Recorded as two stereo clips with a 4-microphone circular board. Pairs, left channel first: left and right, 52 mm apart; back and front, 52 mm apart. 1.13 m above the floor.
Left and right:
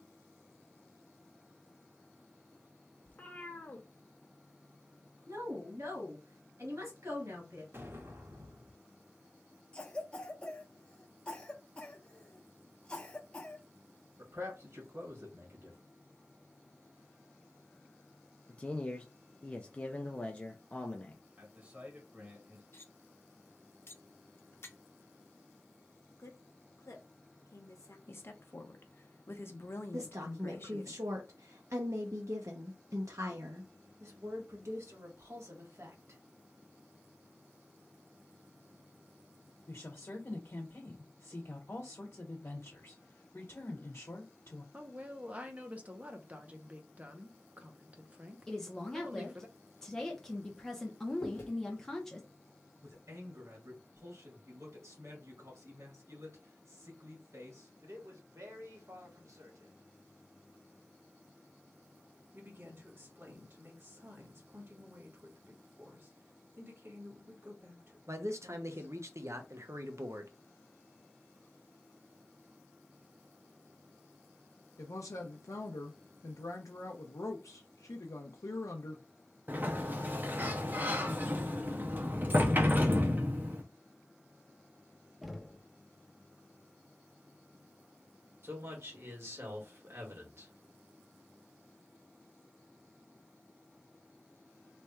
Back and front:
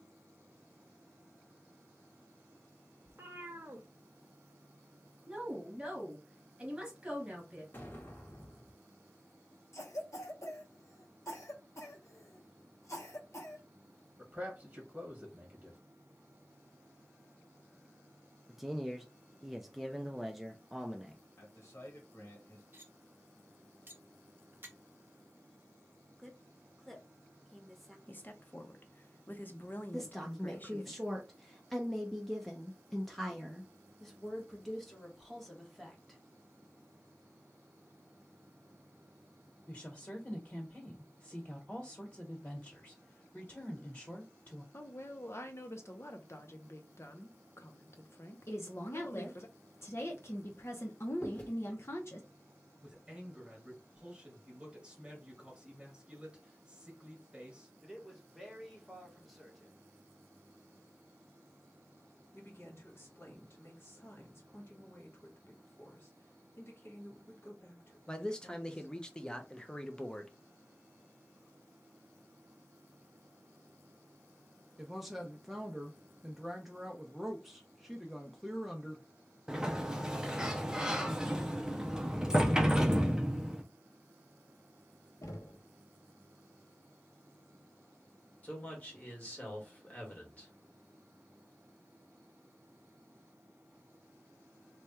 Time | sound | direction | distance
3.0 | a cat meowing | 35° left | 0.8 m
5.3 | a woman speaking | 70° right | 2.0 m
7.7 | an explosion | 130° right | 1.2 m
9.7 | a cough | 160° left | 0.7 m
14.2 | a man speaking | 70° right | 1.5 m
18.5 | a man speaking | 85° left | 0.5 m
21.4 | a man speaking | 145° right | 1.3 m
22.7 | cutlery clinking | 45° left | 0.8 m
26.2 | a woman speaking | 95° left | 0.9 m
28.1 | a woman speaking | 125° left | 0.8 m
29.9 | a woman speaking | 90° right | 0.6 m
34.0 | a woman speaking | 95° right | 1.4 m
39.7 | a woman speaking | 130° left | 1.3 m
44.7 | a woman speaking | 150° right | 0.7 m
48.5 | a woman speaking | 165° left | 0.7 m
51.2 | chewing | 110° left | 1.0 m
52.8 | a man speaking | 70° right | 1.9 m
57.8 | a man speaking | 90° right | 1.4 m
62.3 | a woman speaking | 135° right | 1.5 m
68.1 | a man speaking | 105° right | 0.6 m
74.8 | a woman speaking | 90° left | 0.5 m
79.5 | a sliding door | 70° right | 0.6 m
85.2 | knocking | straight behind | 0.7 m
88.4 | a man speaking | 120° right | 1.8 m